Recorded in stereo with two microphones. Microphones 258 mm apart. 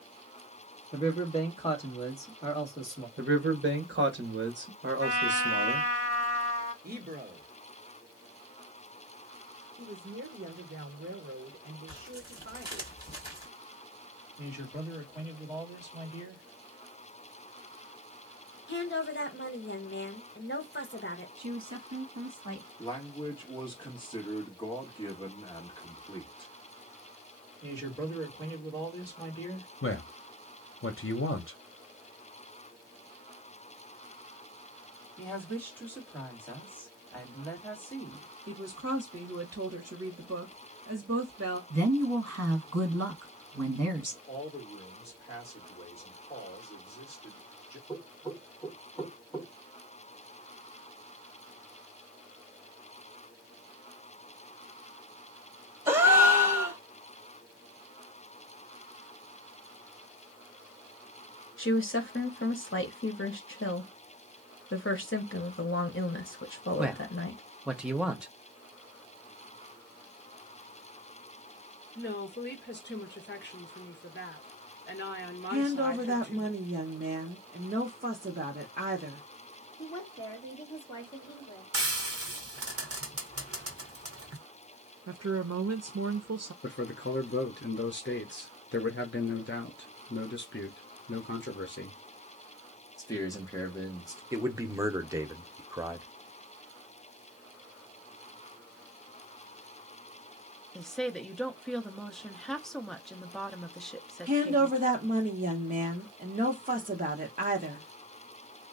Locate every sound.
0.9 s a man speaking: 25° left (ahead or behind), 1.6 m
3.2 s a man speaking: 40° right (ahead or behind), 1.1 m
5.0 s a trumpet: 60° right (ahead or behind), 1.2 m
6.8 s a man speaking: 35° right (ahead or behind), 1.1 m
9.8 s a woman speaking: 45° right (ahead or behind), 1.1 m
11.9 s tearing paper: 15° right (ahead or behind), 1.5 m
14.4 s a man speaking: 25° left (ahead or behind), 2 m
18.7 s a woman speaking: 45° left (ahead or behind), 1.1 m
21.4 s a woman speaking: 80° right, 1.0 m
22.8 s a man speaking: 15° left (ahead or behind), 1.7 m
27.6 s a man speaking: 10° left (ahead or behind), 2 m
29.8 s a man speaking: 50° left (ahead or behind), 0.6 m
35.2 s a woman speaking: 5° left (ahead or behind), 2.0 m
38.5 s a woman speaking: 60° right (ahead or behind), 1.0 m
41.7 s a woman speaking: 65° right (ahead or behind), 1.4 m
44.3 s a man speaking: 20° left (ahead or behind), 2.0 m
47.9 s knocking: 10° left (ahead or behind), 1.3 m
55.9 s a gasp: 10° right (ahead or behind), 1.1 m
61.6 s a woman speaking: 50° left (ahead or behind), 1.0 m
66.8 s a man speaking: 5° right (ahead or behind), 0.8 m
72.0 s a woman speaking: 40° left (ahead or behind), 1.1 m
75.5 s a woman speaking: 35° right (ahead or behind), 0.9 m
79.8 s a woman speaking: 15° left (ahead or behind), 2.0 m
81.7 s frying: 55° right (ahead or behind), 0.9 m
85.1 s a woman speaking: 70° right (ahead or behind), 0.6 m
86.6 s a man speaking: 45° left (ahead or behind), 0.7 m
93.0 s a man speaking: 10° left (ahead or behind), 1.1 m
94.3 s a man speaking: 10° right (ahead or behind), 0.6 m
100.8 s a woman speaking: centre (ahead or behind), 0.5 m
104.3 s a woman speaking: 30° right (ahead or behind), 0.9 m